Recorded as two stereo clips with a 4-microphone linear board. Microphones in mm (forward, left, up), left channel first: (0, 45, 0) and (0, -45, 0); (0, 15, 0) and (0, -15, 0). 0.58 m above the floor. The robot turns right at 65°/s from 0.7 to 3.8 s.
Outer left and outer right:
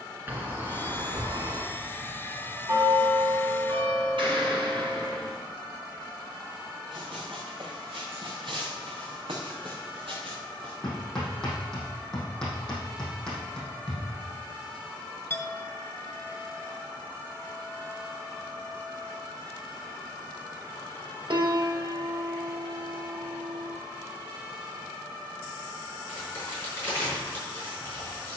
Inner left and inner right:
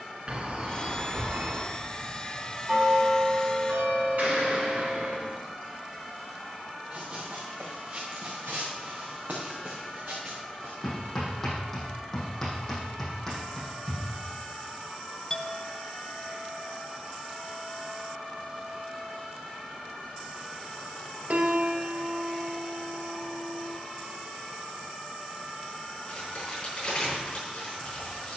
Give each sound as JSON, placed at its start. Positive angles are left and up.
{"t": 0.3, "sound": "a bird", "azimuth_deg": -155, "distance_m": 2.0}
{"t": 1.7, "sound": "a bell", "azimuth_deg": 150, "distance_m": 2.5}
{"t": 4.2, "sound": "an explosion", "side_deg": -70, "distance_m": 5.5}
{"t": 6.9, "sound": "running footsteps", "side_deg": -70, "distance_m": 3.5}
{"t": 10.8, "sound": "hammering", "side_deg": 5, "distance_m": 5.5}
{"t": 15.3, "sound": "a clink", "side_deg": 25, "distance_m": 1.2}
{"t": 21.3, "sound": "a piano", "side_deg": -55, "distance_m": 0.9}
{"t": 26.1, "sound": "a crack", "side_deg": 20, "distance_m": 5.5}